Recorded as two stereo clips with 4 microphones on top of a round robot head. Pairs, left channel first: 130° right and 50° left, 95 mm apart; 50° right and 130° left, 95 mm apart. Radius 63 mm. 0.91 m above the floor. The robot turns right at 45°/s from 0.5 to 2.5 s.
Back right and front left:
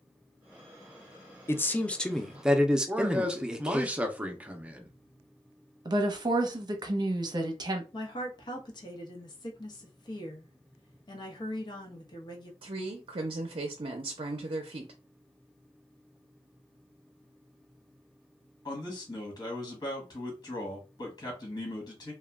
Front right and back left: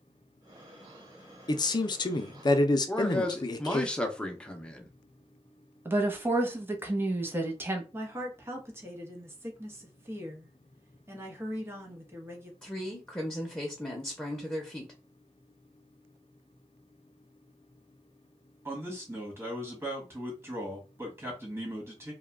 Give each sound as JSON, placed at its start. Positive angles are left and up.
{"t": 1.5, "sound": "a man speaking", "azimuth_deg": -75, "distance_m": 0.5}
{"t": 2.9, "sound": "a man speaking", "azimuth_deg": 10, "distance_m": 0.6}
{"t": 5.8, "sound": "a woman speaking", "azimuth_deg": 70, "distance_m": 0.8}
{"t": 7.9, "sound": "a woman speaking", "azimuth_deg": -165, "distance_m": 0.9}
{"t": 12.6, "sound": "a woman speaking", "azimuth_deg": 30, "distance_m": 0.5}
{"t": 18.6, "sound": "a man speaking", "azimuth_deg": -170, "distance_m": 1.7}